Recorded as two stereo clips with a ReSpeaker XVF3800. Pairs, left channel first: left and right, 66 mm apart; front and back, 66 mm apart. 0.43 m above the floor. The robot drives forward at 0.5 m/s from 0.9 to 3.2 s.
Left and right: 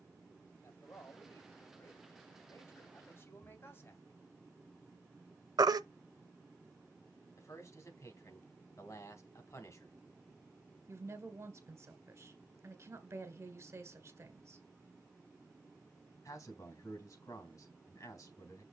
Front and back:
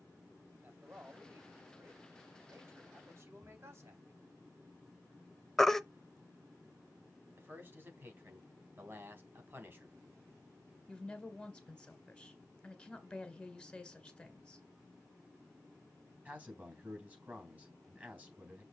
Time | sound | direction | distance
0.6 | a man speaking | 115° left | 2.5 m
5.6 | a baby crying | 85° right | 0.5 m
7.4 | a man speaking | 125° left | 2.5 m
10.9 | a woman speaking | 70° right | 1.8 m
16.2 | a man speaking | 115° left | 3.5 m